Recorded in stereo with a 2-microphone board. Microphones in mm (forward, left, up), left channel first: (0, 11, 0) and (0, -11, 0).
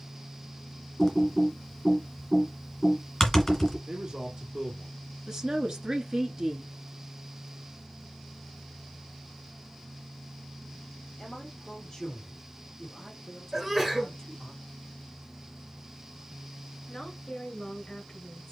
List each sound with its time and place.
1.0 s typing on a keyboard: 25° left (ahead or behind), 1.9 m
3.9 s a man speaking: 50° right (ahead or behind), 2.5 m
5.3 s a woman speaking: 35° right (ahead or behind), 1.4 m
11.2 s a man speaking: 30° left (ahead or behind), 3 m
13.5 s a sneeze: 15° right (ahead or behind), 1.2 m
16.9 s a woman speaking: 40° left (ahead or behind), 1.4 m